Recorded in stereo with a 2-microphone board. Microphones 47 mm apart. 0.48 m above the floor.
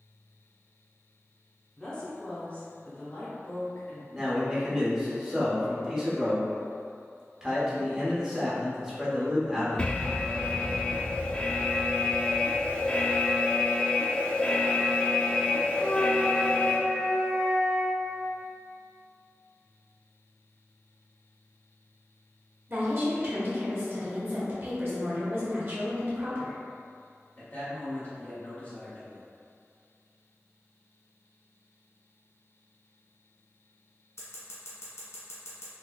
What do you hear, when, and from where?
1.8 s a woman speaking: 20° left (ahead or behind), 1.0 m; by 4.0 s 40° left (ahead or behind), 1.5 m
4.1 s a man speaking: 15° right (ahead or behind), 1.0 m
9.8 s an alarm: 20° left (ahead or behind), 0.5 m
15.8 s a flute: 25° left (ahead or behind), 0.6 m
22.7 s a woman speaking: 55° right (ahead or behind), 1.4 m
27.4 s a man speaking: 35° left (ahead or behind), 2.0 m
34.2 s scissors: 85° left, 1.4 m